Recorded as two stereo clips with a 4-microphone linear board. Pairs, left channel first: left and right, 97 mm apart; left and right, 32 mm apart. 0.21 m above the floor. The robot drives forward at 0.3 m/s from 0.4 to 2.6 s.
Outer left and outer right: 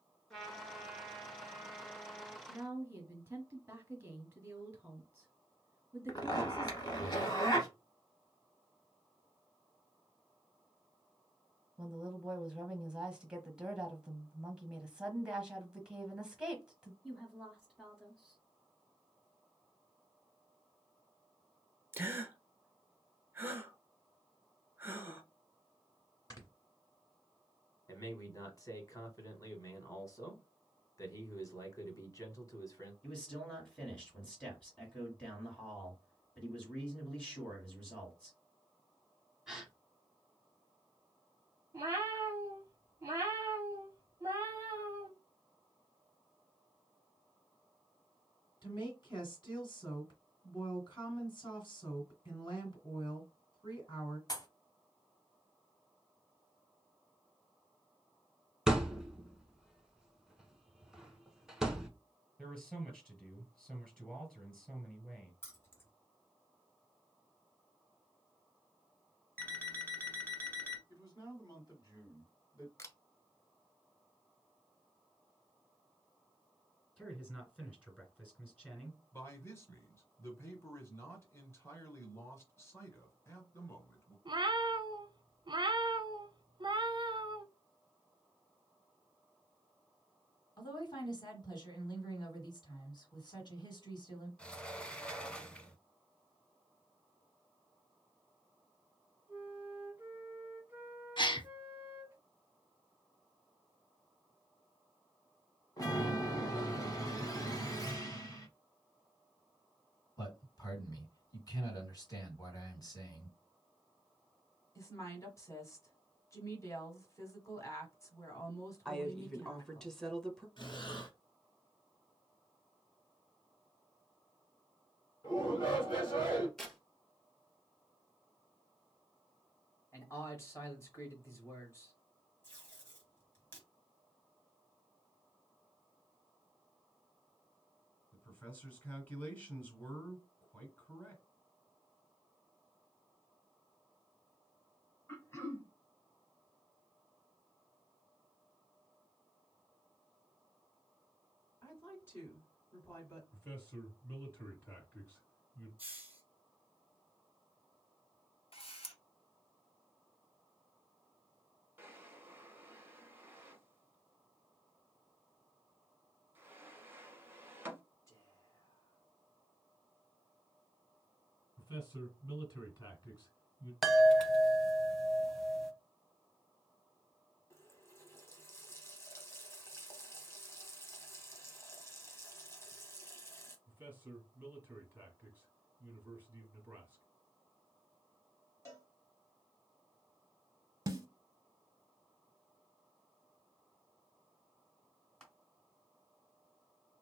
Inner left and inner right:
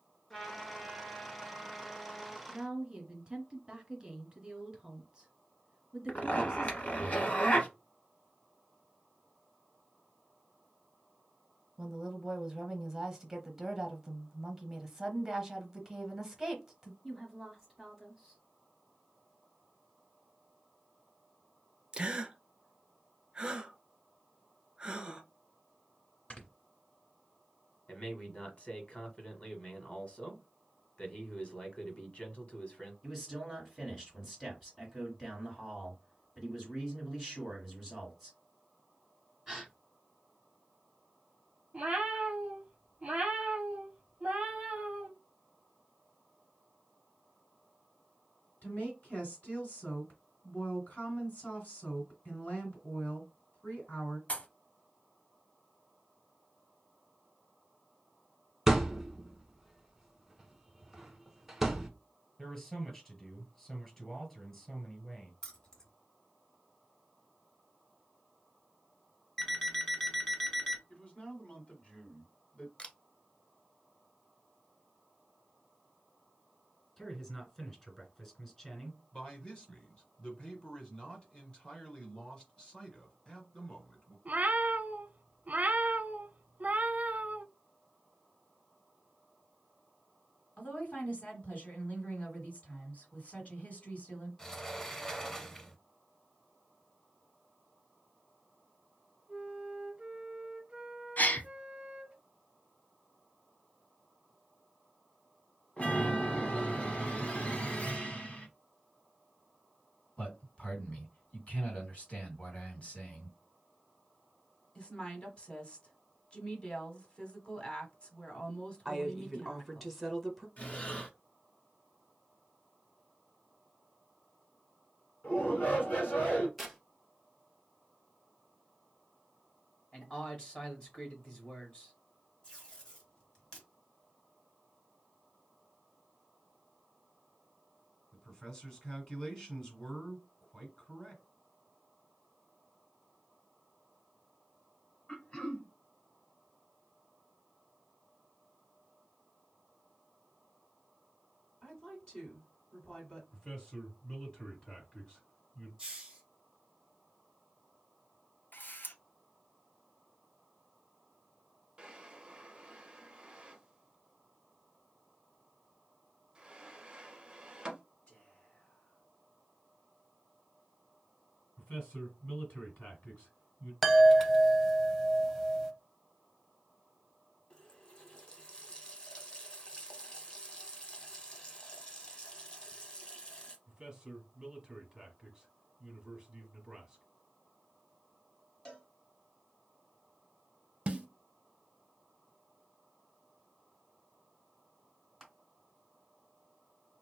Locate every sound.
0.3 s a trumpet: 10° left (ahead or behind), 2.5 m
2.5 s a woman speaking: 25° right (ahead or behind), 1.4 m
6.1 s a zipper: 45° left (ahead or behind), 1.1 m
11.8 s a woman speaking: 10° right (ahead or behind), 1.0 m
17.0 s a woman speaking: centre (ahead or behind), 1.3 m
21.9 s a gasp: 25° right (ahead or behind), 0.5 m
26.3 s snoring: 40° left (ahead or behind), 1.5 m
27.9 s a man speaking: 35° left (ahead or behind), 1.2 m
33.0 s a man speaking: 10° left (ahead or behind), 1.6 m
39.5 s a gasp: 5° right (ahead or behind), 1.6 m
41.7 s a cat meowing: 35° right (ahead or behind), 1.0 m
48.6 s a woman speaking: 45° left (ahead or behind), 2 m
54.3 s a pop: 40° left (ahead or behind), 0.6 m
58.7 s a thud: 5° right (ahead or behind), 0.7 m
62.4 s a man speaking: 10° left (ahead or behind), 2.0 m
65.4 s keys jangling: 25° left (ahead or behind), 1.5 m
69.4 s an alarm clock: 20° left (ahead or behind), 1.0 m
70.9 s a man speaking: 40° left (ahead or behind), 1.9 m
72.8 s a camera shutter: 30° left (ahead or behind), 0.5 m
77.0 s a man speaking: 15° left (ahead or behind), 1.5 m
79.1 s a man speaking: 25° left (ahead or behind), 1.1 m
84.2 s a cat meowing: 55° right (ahead or behind), 0.6 m
90.6 s a woman speaking: 50° left (ahead or behind), 1.7 m
94.4 s a sliding door: 10° left (ahead or behind), 0.5 m
99.3 s a flute: 20° right (ahead or behind), 1.0 m
101.2 s a gasp: 55° left (ahead or behind), 0.5 m
105.8 s a chime: 40° left (ahead or behind), 0.9 m
110.2 s a man speaking: 40° left (ahead or behind), 1.9 m
114.8 s a woman speaking: 30° left (ahead or behind), 1.1 m
118.8 s a woman speaking: 5° left (ahead or behind), 1.1 m
120.6 s breathing: 55° left (ahead or behind), 1.2 m
125.2 s a shout: 55° left (ahead or behind), 1.8 m
126.6 s tearing paper: 5° left (ahead or behind), 1.0 m
129.9 s a man speaking: 30° left (ahead or behind), 1.6 m
132.4 s tape being pulled: 20° left (ahead or behind), 1.7 m
138.1 s a man speaking: 15° left (ahead or behind), 2 m
145.1 s throat clearing: 25° left (ahead or behind), 0.8 m
151.6 s a woman speaking: 20° left (ahead or behind), 1.7 m
153.3 s a man speaking: 20° left (ahead or behind), 1.5 m
155.8 s a hiss: 20° right (ahead or behind), 1.2 m
158.5 s a camera shutter: 85° left, 0.8 m
161.8 s a drawer: 25° right (ahead or behind), 0.6 m
168.1 s whispering: 35° left (ahead or behind), 1.5 m
171.6 s a man speaking: 45° left (ahead or behind), 2.5 m
173.8 s a chime: centre (ahead or behind), 0.6 m
177.5 s a running tap: 25° left (ahead or behind), 0.9 m
183.7 s a man speaking: 20° right (ahead or behind), 1.3 m
188.7 s a cowbell: 25° left (ahead or behind), 1.1 m
190.9 s a snare drum: 40° right (ahead or behind), 0.6 m
195.2 s crushing: 5° left (ahead or behind), 2.0 m